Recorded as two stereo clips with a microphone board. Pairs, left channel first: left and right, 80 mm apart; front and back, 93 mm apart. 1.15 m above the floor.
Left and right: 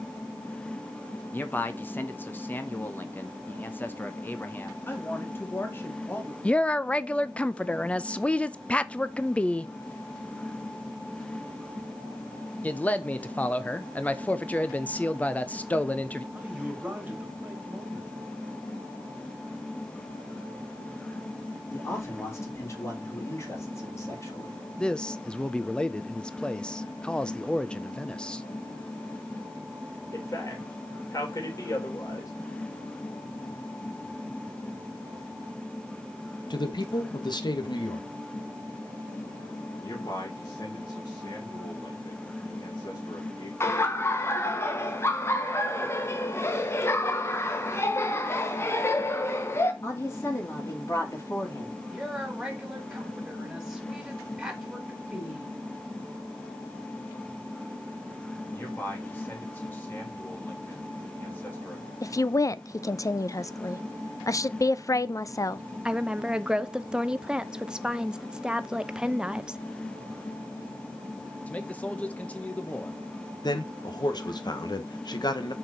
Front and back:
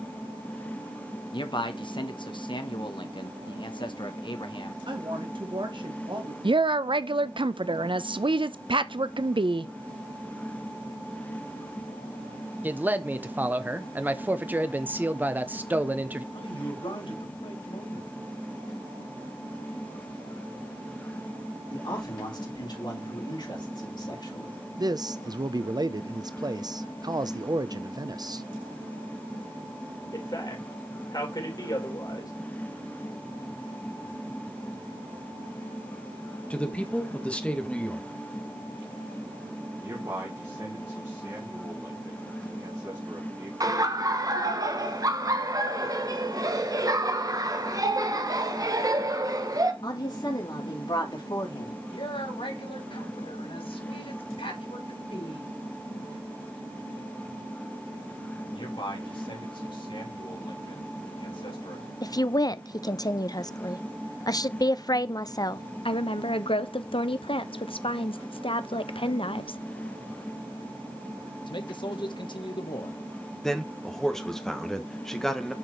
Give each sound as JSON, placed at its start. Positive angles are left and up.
{"t": 1.3, "sound": "a man speaking", "azimuth_deg": 25, "distance_m": 1.0}
{"t": 4.8, "sound": "a woman speaking", "azimuth_deg": 150, "distance_m": 1.9}
{"t": 6.4, "sound": "a woman speaking", "azimuth_deg": 165, "distance_m": 0.6}
{"t": 12.6, "sound": "a man speaking", "azimuth_deg": 135, "distance_m": 0.7}
{"t": 16.3, "sound": "a man speaking", "azimuth_deg": -20, "distance_m": 3.0}
{"t": 21.7, "sound": "a man speaking", "azimuth_deg": 35, "distance_m": 4.0}
{"t": 24.8, "sound": "a man speaking", "azimuth_deg": 165, "distance_m": 0.6}
{"t": 30.1, "sound": "a man speaking", "azimuth_deg": 45, "distance_m": 4.0}
{"t": 36.5, "sound": "a man speaking", "azimuth_deg": 75, "distance_m": 1.5}
{"t": 39.8, "sound": "a man speaking", "azimuth_deg": 130, "distance_m": 2.5}
{"t": 43.6, "sound": "laughter", "azimuth_deg": 140, "distance_m": 1.2}
{"t": 49.8, "sound": "a woman speaking", "azimuth_deg": 40, "distance_m": 4.0}
{"t": 51.9, "sound": "a woman speaking", "azimuth_deg": -5, "distance_m": 4.0}
{"t": 58.5, "sound": "a man speaking", "azimuth_deg": 25, "distance_m": 3.5}
{"t": 62.0, "sound": "a woman speaking", "azimuth_deg": 45, "distance_m": 0.5}
{"t": 65.8, "sound": "a woman speaking", "azimuth_deg": -10, "distance_m": 0.8}
{"t": 71.5, "sound": "a man speaking", "azimuth_deg": 20, "distance_m": 1.4}
{"t": 73.4, "sound": "a man speaking", "azimuth_deg": 85, "distance_m": 1.3}